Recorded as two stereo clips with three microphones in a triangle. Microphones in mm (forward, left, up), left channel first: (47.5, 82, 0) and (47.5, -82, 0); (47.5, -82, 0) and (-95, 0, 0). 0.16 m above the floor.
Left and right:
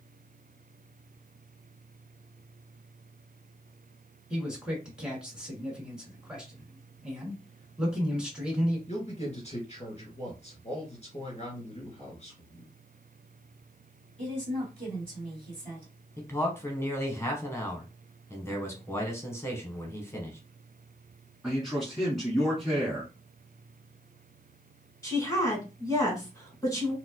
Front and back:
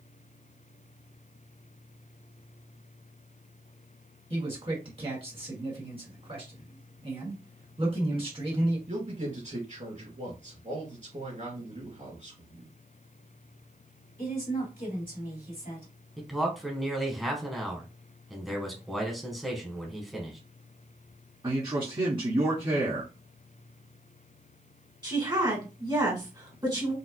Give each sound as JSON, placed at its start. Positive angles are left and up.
{"t": 4.3, "sound": "a man speaking", "azimuth_deg": -175, "distance_m": 1.8}
{"t": 8.9, "sound": "a man speaking", "azimuth_deg": 130, "distance_m": 2.0}
{"t": 14.2, "sound": "a woman speaking", "azimuth_deg": -35, "distance_m": 2.5}
{"t": 16.2, "sound": "a man speaking", "azimuth_deg": 60, "distance_m": 1.0}
{"t": 21.4, "sound": "a man speaking", "azimuth_deg": 180, "distance_m": 1.3}
{"t": 25.0, "sound": "a woman speaking", "azimuth_deg": 130, "distance_m": 1.4}